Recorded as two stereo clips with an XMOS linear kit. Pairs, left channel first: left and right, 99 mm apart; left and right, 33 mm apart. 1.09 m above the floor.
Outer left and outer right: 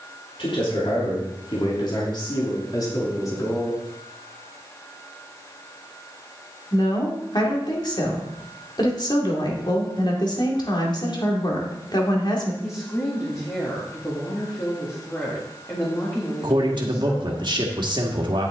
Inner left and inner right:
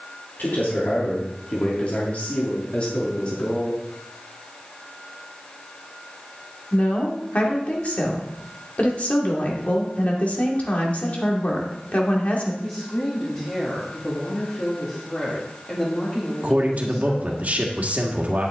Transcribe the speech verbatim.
Chichester Harbour, he waved his arms seaward as though it was a goal. No, I don't think so. But it's so delightful, and at the same time such hard work, that one hasn't... He screamed in terror, with the water filled with thread, and the mocking... According to the booklet, the ship was simple to operate.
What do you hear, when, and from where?
0.4 s a man speaking: 60° left (ahead or behind), 3.5 m; by 3.8 s 30° left (ahead or behind), 3 m
6.7 s a woman speaking: 45° left (ahead or behind), 2.5 m
12.6 s a woman speaking: 30° left (ahead or behind), 2 m
16.4 s a man speaking: 50° right (ahead or behind), 1.8 m